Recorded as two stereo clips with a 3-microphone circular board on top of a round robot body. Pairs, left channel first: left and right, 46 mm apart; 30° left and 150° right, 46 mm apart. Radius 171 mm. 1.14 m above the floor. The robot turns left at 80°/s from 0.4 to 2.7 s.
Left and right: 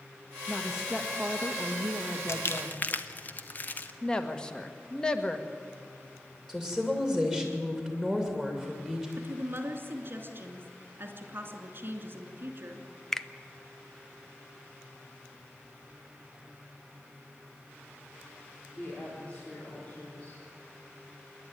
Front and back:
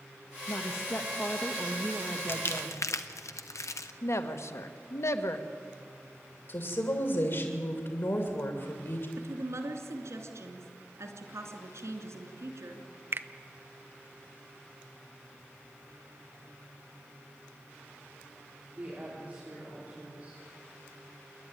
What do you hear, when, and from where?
0.5 s a woman speaking: 15° left, 1.8 m; by 2.9 s 165° right, 1.8 m
2.3 s crumpling: 65° left, 0.7 m; by 3.9 s 35° left, 0.7 m
4.0 s a woman speaking: 15° left, 1.4 m
6.5 s a woman speaking: 10° left, 2.5 m
9.2 s a woman speaking: 135° right, 3 m
13.1 s a finger snap: 170° left, 0.7 m
18.8 s a woman speaking: 155° left, 4 m